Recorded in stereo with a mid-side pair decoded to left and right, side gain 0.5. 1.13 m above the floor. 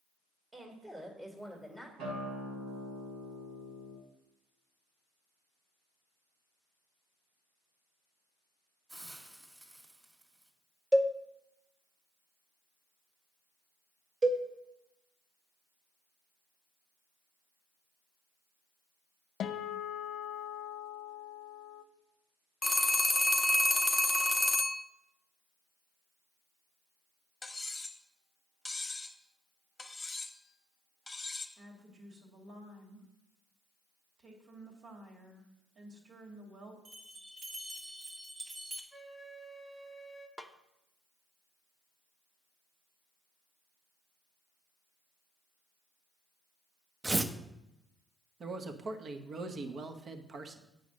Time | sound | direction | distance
0.5 | a woman speaking | 25° right | 2 m
2.0 | a guitar | 70° right | 3.5 m
8.9 | a hiss | 30° right | 2.5 m
10.9 | a cowbell | 15° right | 0.8 m
14.2 | a cowbell | 45° right | 1.5 m
19.4 | a guitar | 60° left | 0.7 m
22.6 | a phone ringing | 15° left | 0.6 m
27.4 | cutlery clinking | 15° left | 1.2 m
31.6 | a woman speaking | 55° right | 2.5 m
36.9 | a bell | 40° right | 1.6 m
38.9 | a flute | 20° right | 1.6 m
40.4 | a snare drum | straight ahead | 0.8 m
47.0 | tearing paper | 20° right | 0.7 m
48.4 | a man speaking | 50° right | 1.2 m